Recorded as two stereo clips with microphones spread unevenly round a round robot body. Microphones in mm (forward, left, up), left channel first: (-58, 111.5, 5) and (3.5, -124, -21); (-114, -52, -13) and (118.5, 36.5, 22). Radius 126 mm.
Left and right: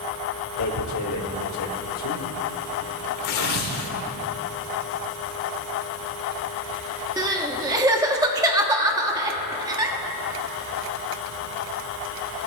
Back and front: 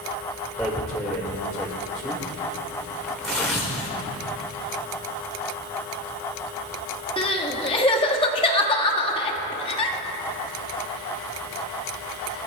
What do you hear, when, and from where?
0.6 s tearing paper: 115° left, 1.9 m
7.2 s crying: 130° right, 1.3 m